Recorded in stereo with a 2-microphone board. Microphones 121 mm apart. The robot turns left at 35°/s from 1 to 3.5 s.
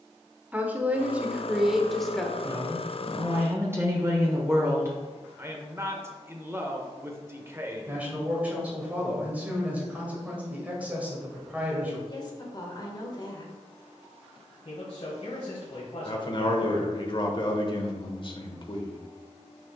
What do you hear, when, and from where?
0.5 s a woman speaking: 15° right (ahead or behind), 0.8 m; by 2.3 s 5° left (ahead or behind), 0.8 m
2.4 s a woman speaking: 105° right, 1.0 m; by 5.0 s 140° right, 1.0 m
5.4 s a man speaking: 20° right (ahead or behind), 1.0 m
7.9 s a man speaking: 15° right (ahead or behind), 2 m
12.1 s a woman speaking: 35° left (ahead or behind), 1.7 m
14.7 s a man speaking: 50° left (ahead or behind), 1.7 m
16.1 s a man speaking: 45° left (ahead or behind), 1.0 m